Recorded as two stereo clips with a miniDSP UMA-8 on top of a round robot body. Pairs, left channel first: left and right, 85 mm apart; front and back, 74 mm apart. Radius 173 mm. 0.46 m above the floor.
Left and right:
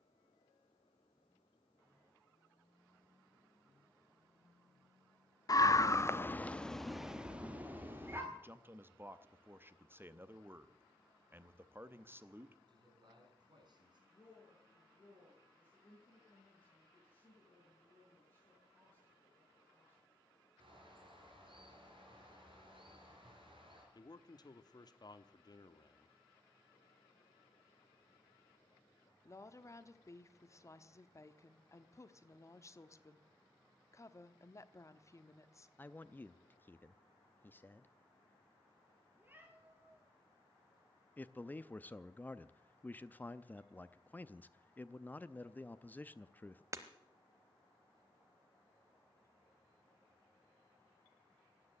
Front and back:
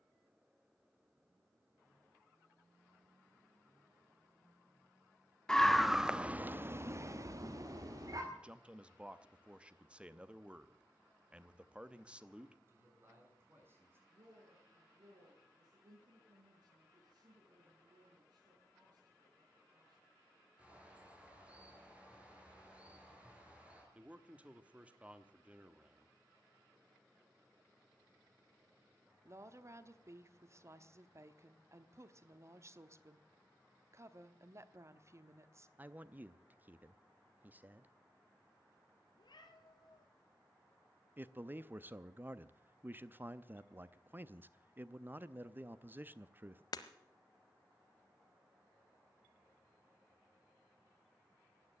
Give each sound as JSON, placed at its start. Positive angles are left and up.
{"t": 5.5, "sound": "a scream", "azimuth_deg": 75, "distance_m": 1.5}
{"t": 8.3, "sound": "a man speaking", "azimuth_deg": -120, "distance_m": 1.1}
{"t": 12.7, "sound": "a man speaking", "azimuth_deg": -120, "distance_m": 5.5}
{"t": 14.1, "sound": "a woman speaking", "azimuth_deg": 155, "distance_m": 8.0}
{"t": 20.6, "sound": "a bird", "azimuth_deg": -105, "distance_m": 4.5}
{"t": 23.9, "sound": "a man speaking", "azimuth_deg": 110, "distance_m": 1.2}
{"t": 29.2, "sound": "a woman speaking", "azimuth_deg": 140, "distance_m": 1.1}
{"t": 35.8, "sound": "a man speaking", "azimuth_deg": 135, "distance_m": 0.7}
{"t": 39.2, "sound": "a cat meowing", "azimuth_deg": -20, "distance_m": 2.5}
{"t": 41.2, "sound": "a man speaking", "azimuth_deg": 145, "distance_m": 0.7}
{"t": 46.7, "sound": "breaking glass", "azimuth_deg": -35, "distance_m": 0.7}